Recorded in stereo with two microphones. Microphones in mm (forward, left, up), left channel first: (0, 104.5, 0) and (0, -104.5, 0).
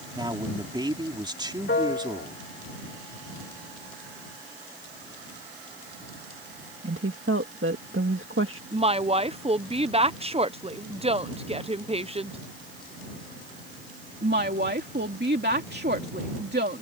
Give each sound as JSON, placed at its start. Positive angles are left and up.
{"t": 0.1, "sound": "a man speaking", "side_deg": -20}
{"t": 1.7, "sound": "a piano", "side_deg": 75}
{"t": 6.8, "sound": "a woman speaking", "side_deg": -80}
{"t": 8.7, "sound": "a woman speaking", "side_deg": -30}
{"t": 14.2, "sound": "a woman speaking", "side_deg": -55}